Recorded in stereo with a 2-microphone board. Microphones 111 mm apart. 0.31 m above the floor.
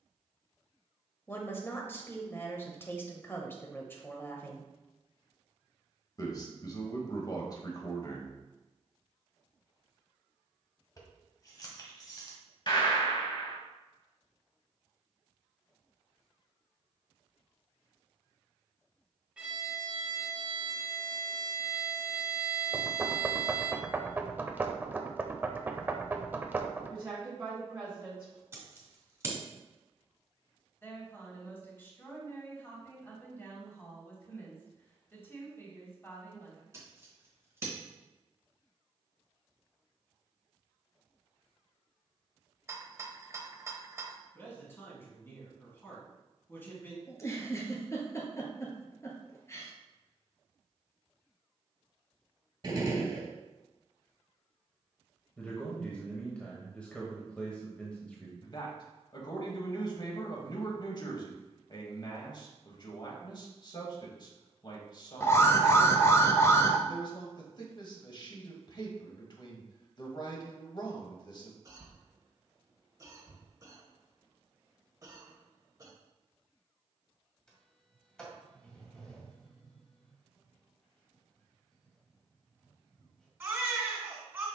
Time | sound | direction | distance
1.3 | a woman speaking | 20° left (ahead or behind) | 1.1 m
6.2 | a man speaking | 35° left (ahead or behind) | 1.3 m
11.0 | keys jangling | 35° left (ahead or behind) | 1.3 m
12.7 | a gunshot | 45° left (ahead or behind) | 1.6 m
19.4 | a violin | 10° right (ahead or behind) | 1.3 m
22.7 | knocking | 15° right (ahead or behind) | 0.6 m
26.9 | a woman speaking | 20° right (ahead or behind) | 1.8 m
28.5 | scissors | 25° right (ahead or behind) | 2.5 m
30.8 | a woman speaking | 20° left (ahead or behind) | 2.5 m
36.7 | scissors | 25° right (ahead or behind) | 2.5 m
42.7 | a rattle | 25° right (ahead or behind) | 0.9 m
44.4 | a man speaking | 20° left (ahead or behind) | 2 m
47.1 | a giggle | 25° left (ahead or behind) | 1.4 m
52.6 | a gunshot | 40° right (ahead or behind) | 1.9 m
55.4 | a man speaking | 10° left (ahead or behind) | 1.3 m
58.4 | a man speaking | 45° left (ahead or behind) | 1.5 m
65.2 | an alarm | 25° left (ahead or behind) | 0.7 m
66.9 | a man speaking | 45° left (ahead or behind) | 1.4 m
71.7 | a cough | 30° right (ahead or behind) | 1.4 m
77.5 | a sliding door | 10° left (ahead or behind) | 1.7 m
83.4 | a baby crying | 20° right (ahead or behind) | 2.5 m